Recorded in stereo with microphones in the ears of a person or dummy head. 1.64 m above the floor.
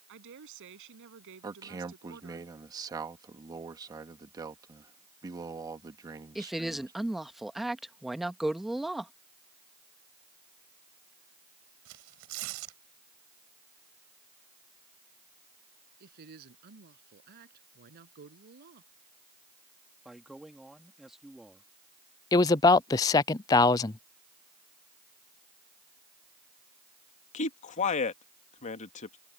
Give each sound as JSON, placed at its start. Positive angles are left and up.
{"t": 0.1, "sound": "a woman speaking", "side_deg": -65}
{"t": 1.4, "sound": "a man speaking", "side_deg": -20}
{"t": 6.3, "sound": "a woman speaking", "side_deg": 0}
{"t": 11.8, "sound": "tearing paper", "side_deg": -80}
{"t": 16.0, "sound": "a woman speaking", "side_deg": -55}
{"t": 20.1, "sound": "a man speaking", "side_deg": 0}
{"t": 22.3, "sound": "a man speaking", "side_deg": 20}
{"t": 27.3, "sound": "a man speaking", "side_deg": 40}